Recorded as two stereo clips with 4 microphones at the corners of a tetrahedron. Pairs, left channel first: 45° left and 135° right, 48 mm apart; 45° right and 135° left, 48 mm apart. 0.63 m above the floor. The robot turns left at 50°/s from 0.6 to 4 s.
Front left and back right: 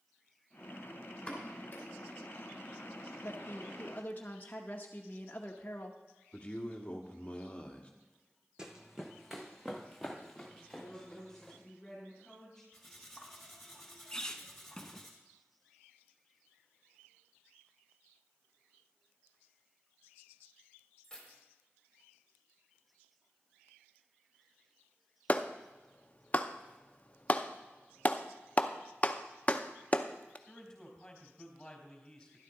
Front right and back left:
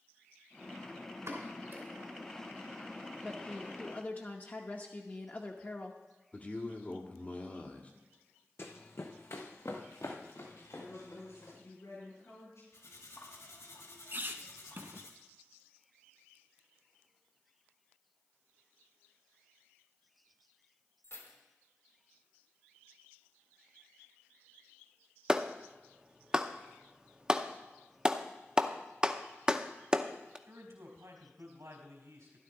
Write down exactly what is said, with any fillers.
But he, who other times had rescued me in other peril. But you have opened my eyes. You read in college? Stir into a pint of good lively yeast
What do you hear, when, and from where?
1.3 s a pop: 105° left, 2.5 m; by 1.9 s 75° left, 2.5 m
3.2 s a woman speaking: 35° left, 0.9 m; by 6.0 s 5° right, 0.9 m
6.3 s a man speaking: 10° right, 1.5 m
8.6 s running footsteps: 65° right, 1.2 m; by 11.6 s 40° right, 4.5 m
10.7 s a woman speaking: 35° right, 6 m
12.7 s cutlery clinking: 40° right, 2 m
14.1 s a squeak: 115° left, 0.7 m
21.0 s keys jangling: 30° right, 2.5 m
25.3 s a clap: 75° left, 0.6 m
30.5 s a man speaking: 120° left, 3.5 m